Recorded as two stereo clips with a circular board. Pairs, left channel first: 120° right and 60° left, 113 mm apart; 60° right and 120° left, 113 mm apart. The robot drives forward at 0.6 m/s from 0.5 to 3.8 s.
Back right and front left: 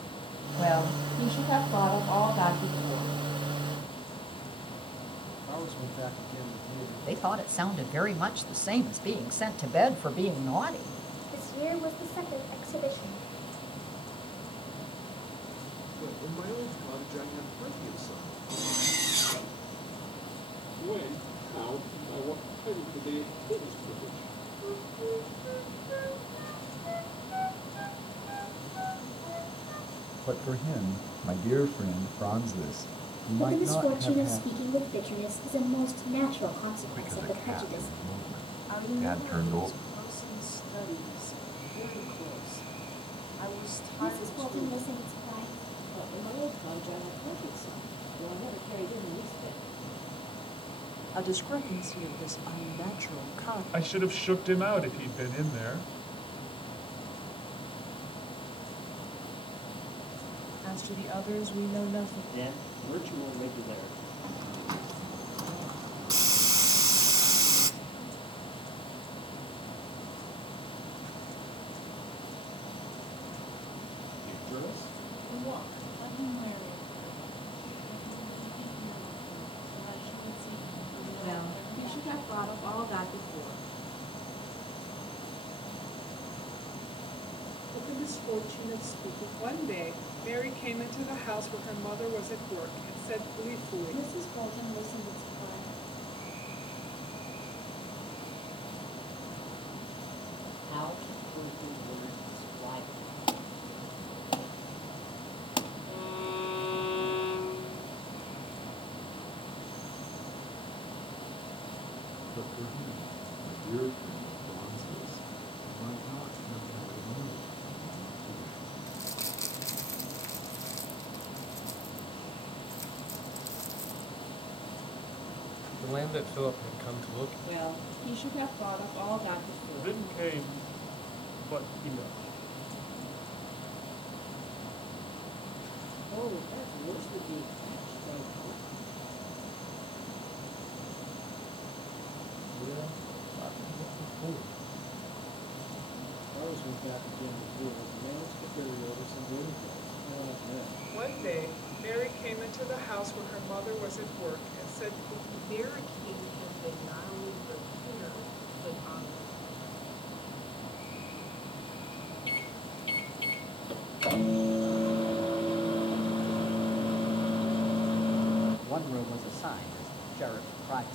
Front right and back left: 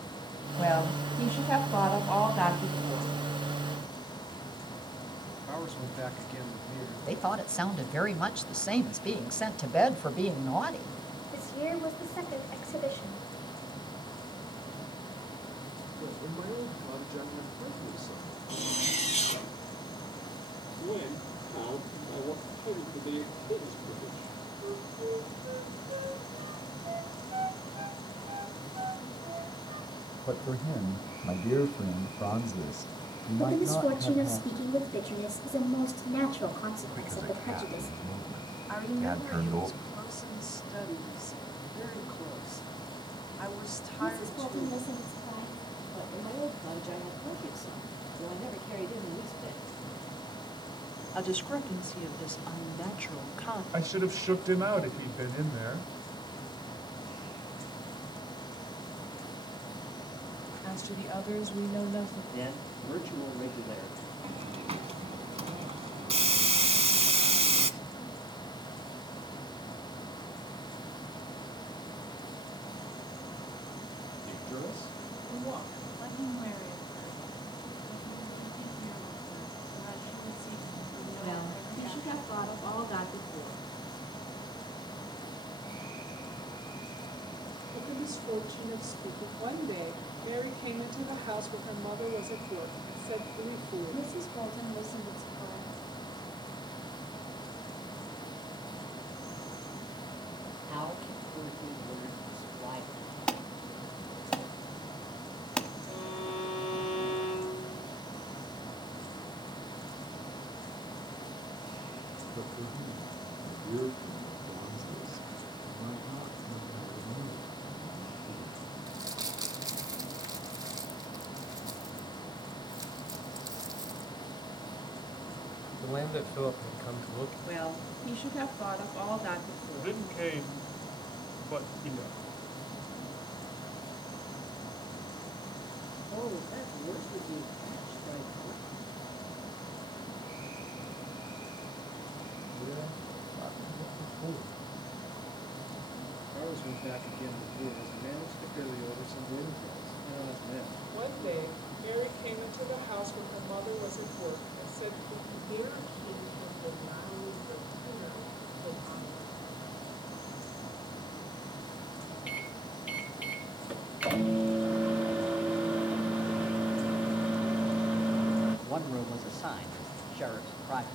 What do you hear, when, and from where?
0.6 s a woman speaking: 100° right, 1.7 m; by 3.1 s 150° right, 2.5 m
5.5 s a man speaking: 145° right, 2.5 m
7.1 s a woman speaking: straight ahead, 0.9 m
11.3 s a woman speaking: 95° right, 1.4 m
16.0 s a man speaking: 175° left, 3.5 m
18.5 s a zipper: 60° right, 3.5 m
20.8 s a man speaking: 95° right, 5.5 m
24.6 s a flute: 155° left, 1.8 m
30.3 s a man speaking: 45° right, 1.0 m
33.4 s a woman speaking: 115° right, 4.5 m
36.9 s a man speaking: 115° left, 1.1 m
38.7 s a woman speaking: 140° right, 1.4 m
44.0 s a woman speaking: 110° right, 7.5 m
45.9 s a man speaking: 150° right, 7 m
51.1 s a woman speaking: 125° right, 1.2 m
53.7 s a man speaking: 140° left, 1.3 m
60.6 s a woman speaking: 75° right, 1.5 m
62.3 s a man speaking: 120° right, 6 m
64.2 s a hiss: 115° left, 1.4 m
74.2 s a man speaking: 135° right, 7 m
76.0 s a woman speaking: 120° right, 2.5 m
81.2 s a woman speaking: 95° right, 2.5 m
87.7 s a woman speaking: straight behind, 4.5 m
89.4 s a woman speaking: 165° left, 3.5 m
93.9 s a woman speaking: 120° right, 9 m
100.7 s a man speaking: 160° right, 5.5 m
103.3 s an alarm: 140° right, 1.3 m
105.9 s a violin: 155° right, 8 m
112.3 s a man speaking: 165° left, 2.5 m
118.9 s crumpling: 175° left, 1.3 m
125.8 s a man speaking: 40° right, 1.0 m
127.5 s a woman speaking: 135° right, 3.5 m
129.8 s a man speaking: 130° right, 1.4 m
136.1 s a woman speaking: 120° right, 4.5 m
142.5 s a man speaking: 105° left, 1.1 m
146.3 s a man speaking: 150° right, 6 m
150.9 s a woman speaking: 145° left, 3 m
155.3 s a woman speaking: 155° left, 3 m
162.3 s a microwave: 160° right, 2.5 m
168.7 s a man speaking: 155° right, 1.3 m